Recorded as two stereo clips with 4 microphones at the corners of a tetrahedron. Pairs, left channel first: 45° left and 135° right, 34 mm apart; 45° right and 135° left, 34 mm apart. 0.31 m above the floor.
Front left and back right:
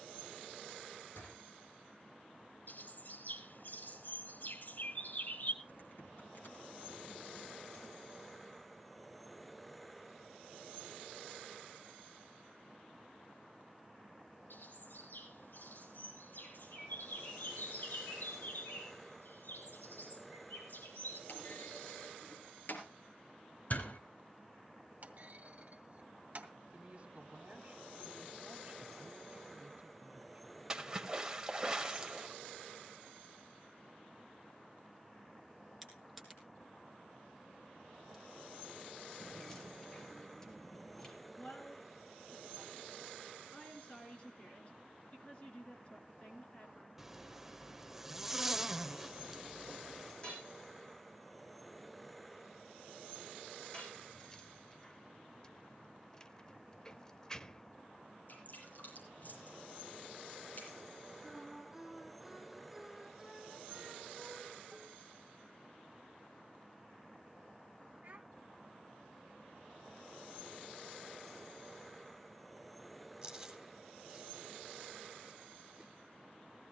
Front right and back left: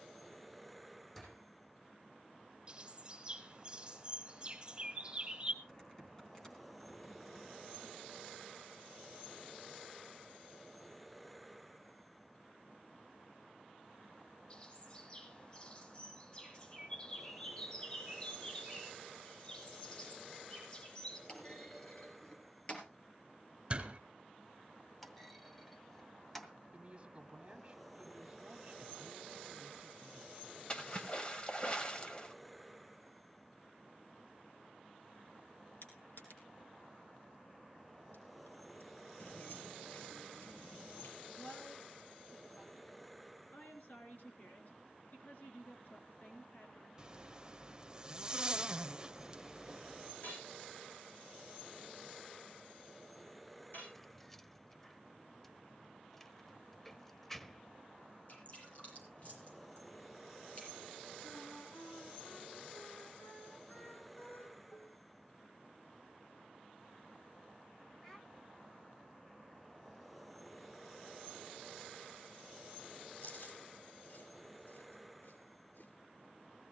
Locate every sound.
1.1 s a door slam: 30° left, 10 m
2.7 s a bird: 70° left, 2.5 m
5.6 s typing on a keyboard: 25° left, 3.5 m
14.5 s a bird: 20° left, 3 m
21.3 s a clunk: 10° left, 4 m
23.7 s a door slam: 75° left, 2 m
25.0 s a clunk: 125° right, 2.0 m
26.7 s a woman speaking: straight behind, 2 m
30.7 s a splash: 80° right, 1.6 m
35.8 s crushing: 50° right, 2.5 m
39.2 s keys jangling: 35° right, 3.5 m
41.4 s a woman speaking: 15° right, 4 m
47.0 s a zipper: 155° left, 0.9 m
50.2 s hammering: 25° right, 9.5 m
54.0 s keys jangling: 15° left, 0.5 m
58.3 s dripping: straight ahead, 8 m
61.2 s singing: 60° right, 9 m
64.7 s dishes clattering: 45° right, 1.4 m
68.0 s a child speaking: 115° right, 1.8 m
73.2 s chewing: 65° right, 3.5 m